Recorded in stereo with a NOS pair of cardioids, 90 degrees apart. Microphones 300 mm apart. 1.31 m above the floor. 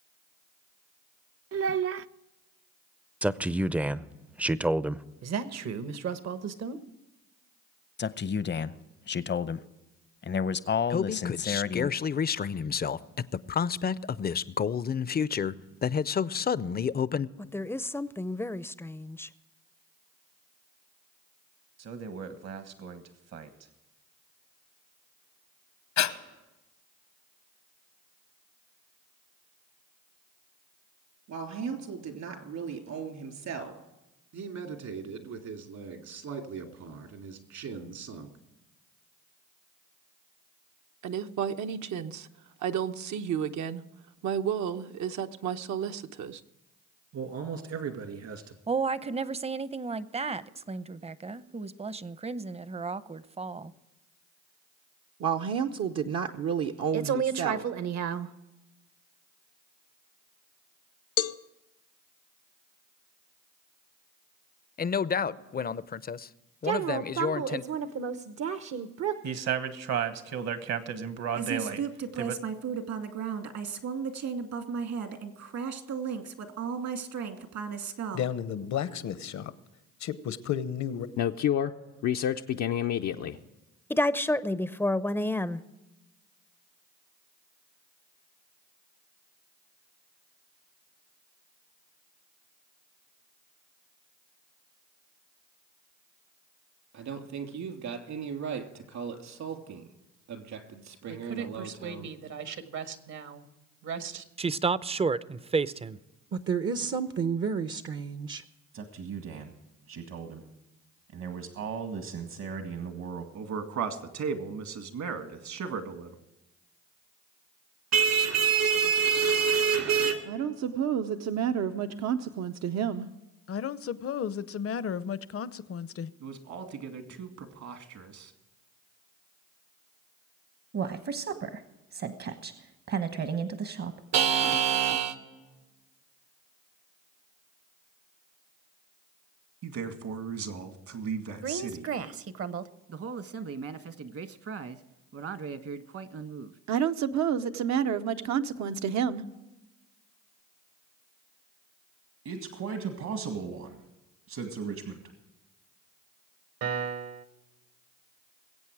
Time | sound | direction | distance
1.5 | a child speaking | 50° right | 0.6 m
3.2 | a man speaking | 5° right | 0.5 m
5.2 | a man speaking | 60° right | 1.1 m
8.0 | a man speaking | 35° left | 0.7 m
10.9 | a man speaking | 30° left | 0.5 m
17.4 | a woman speaking | 10° left | 0.6 m
21.8 | a man speaking | 60° right | 1.4 m
26.0 | breathing | 65° left | 1.1 m
31.3 | a woman speaking | 70° right | 3.5 m
34.3 | a man speaking | 70° right | 3 m
41.0 | a woman speaking | 70° right | 1.0 m
47.1 | a man speaking | 65° right | 2 m
48.7 | a woman speaking | 20° right | 0.7 m
55.2 | a woman speaking | 55° right | 0.8 m
56.9 | a woman speaking | 65° right | 1.2 m
61.2 | a cowbell | 55° left | 0.6 m
64.8 | a man speaking | 30° left | 0.6 m
66.6 | a woman speaking | 55° right | 0.9 m
69.2 | a man speaking | 60° right | 1.6 m
71.3 | a woman speaking | 70° right | 2.5 m
78.1 | a man speaking | 70° left | 1.0 m
81.2 | a man speaking | 65° left | 0.6 m
83.9 | a woman speaking | 5° left | 0.6 m
96.9 | a man speaking | 70° right | 3 m
101.1 | a woman speaking | 70° right | 1.7 m
104.4 | a man speaking | 20° right | 0.5 m
106.3 | a woman speaking | 45° right | 0.8 m
108.7 | a man speaking | 65° right | 1.8 m
113.3 | a man speaking | 65° right | 2 m
117.9 | a car horn | 65° right | 2 m
120.2 | a woman speaking | 60° right | 0.7 m
123.5 | a woman speaking | 50° left | 0.7 m
126.2 | a man speaking | 70° right | 2.5 m
130.7 | a woman speaking | 50° right | 1.2 m
134.1 | a buzzer | 60° right | 1.0 m
139.6 | a man speaking | 70° right | 2.5 m
141.4 | a woman speaking | 50° right | 1.1 m
142.9 | a man speaking | 50° right | 1.3 m
146.7 | a woman speaking | 70° right | 0.9 m
152.2 | a man speaking | 65° right | 2 m
156.6 | a piano | 60° right | 1.2 m